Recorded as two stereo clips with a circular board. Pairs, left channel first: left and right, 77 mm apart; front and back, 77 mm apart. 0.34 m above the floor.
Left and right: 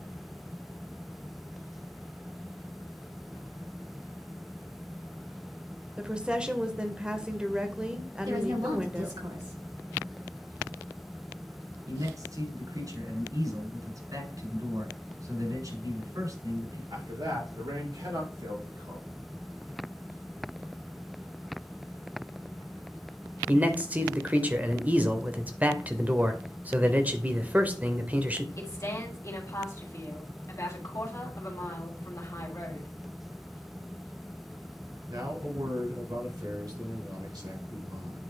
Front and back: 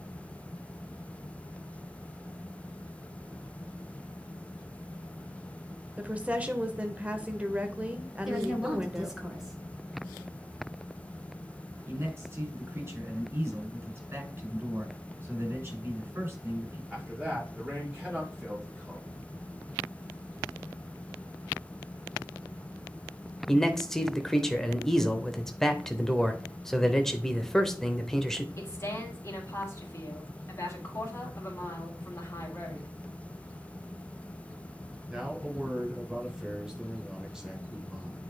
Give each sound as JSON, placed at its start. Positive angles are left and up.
{"t": 6.0, "sound": "a woman speaking", "azimuth_deg": -145, "distance_m": 0.8}
{"t": 8.2, "sound": "a woman speaking", "azimuth_deg": -95, "distance_m": 3.0}
{"t": 11.9, "sound": "a man speaking", "azimuth_deg": -125, "distance_m": 5.0}
{"t": 16.9, "sound": "a man speaking", "azimuth_deg": -100, "distance_m": 5.0}
{"t": 23.5, "sound": "a man speaking", "azimuth_deg": -75, "distance_m": 0.8}
{"t": 28.6, "sound": "a woman speaking", "azimuth_deg": 45, "distance_m": 2.5}
{"t": 35.1, "sound": "a man speaking", "azimuth_deg": -100, "distance_m": 1.9}